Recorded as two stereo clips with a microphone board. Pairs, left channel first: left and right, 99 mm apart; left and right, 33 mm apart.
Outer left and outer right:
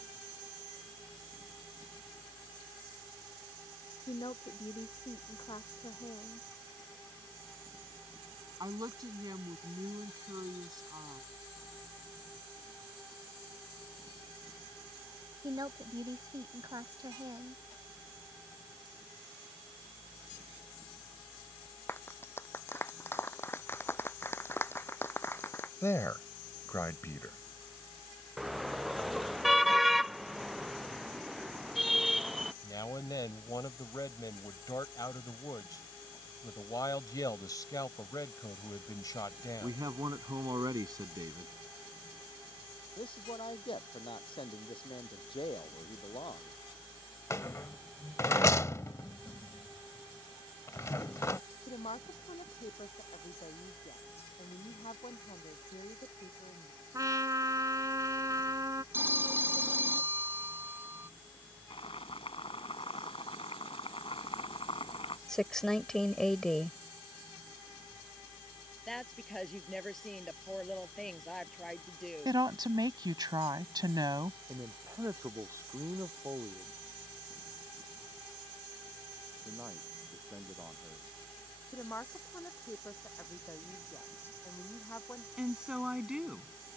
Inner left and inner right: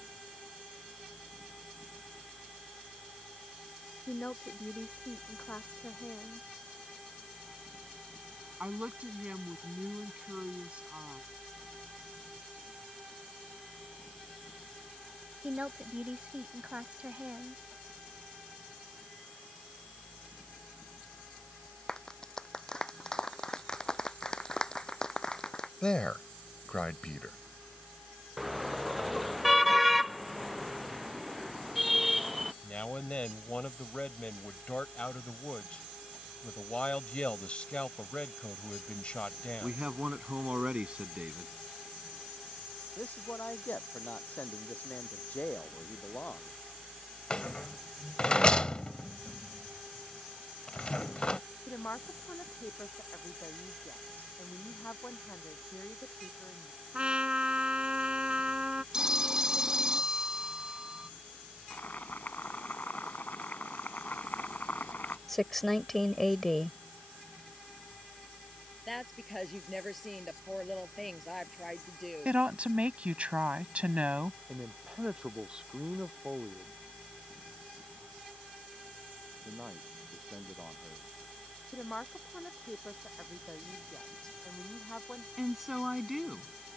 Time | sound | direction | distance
4.1 | a woman speaking | 50° left (ahead or behind) | ?
8.6 | a woman speaking | 40° right (ahead or behind) | ?
15.4 | a woman speaking | 40° right (ahead or behind) | ?
21.9 | a clap | 25° left (ahead or behind) | ?
25.8 | a man speaking | 25° left (ahead or behind) | ?
28.4 | a car horn | centre (ahead or behind) | ?
32.6 | a man speaking | 40° left (ahead or behind) | ?
39.6 | a man speaking | 40° right (ahead or behind) | ?
43.0 | a man speaking | 55° left (ahead or behind) | ?
47.3 | a rattle | 30° left (ahead or behind) | ?
51.7 | a woman speaking | 80° left | ?
56.9 | a trumpet | 35° right (ahead or behind) | ?
58.9 | a phone ringing | 20° right (ahead or behind) | ?
61.7 | boiling | 65° left (ahead or behind) | ?
65.3 | a woman speaking | 5° left (ahead or behind) | ?
68.9 | a woman speaking | 5° left (ahead or behind) | ?
72.2 | a woman speaking | 40° right (ahead or behind) | ?
74.5 | a man speaking | 30° right (ahead or behind) | ?
79.5 | a man speaking | 10° right (ahead or behind) | ?
81.7 | a woman speaking | 20° left (ahead or behind) | ?
85.4 | a woman speaking | 10° right (ahead or behind) | ?